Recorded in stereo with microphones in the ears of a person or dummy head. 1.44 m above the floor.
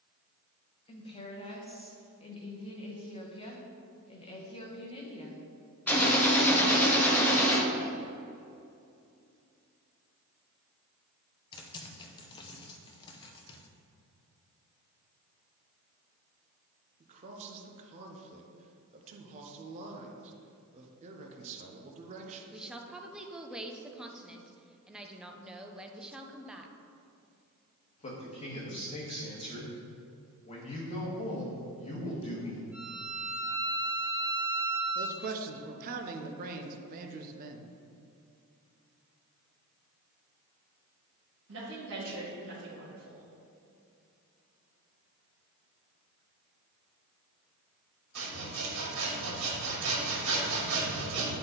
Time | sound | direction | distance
0.9 | a woman speaking | 30° left (ahead or behind) | 1.1 m
5.9 | a gunshot | 5° left (ahead or behind) | 0.9 m
11.5 | typing on a keyboard | 25° left (ahead or behind) | 0.7 m
17.0 | a man speaking | 40° right (ahead or behind) | 0.9 m
22.5 | a woman speaking | 5° right (ahead or behind) | 0.6 m
28.0 | a man speaking | 35° left (ahead or behind) | 1.6 m
32.7 | a violin | 5° right (ahead or behind) | 2.5 m
35.0 | a man speaking | 45° right (ahead or behind) | 0.8 m
41.5 | a woman speaking | 60° right (ahead or behind) | 1.6 m
48.1 | sawing | 75° right (ahead or behind) | 2 m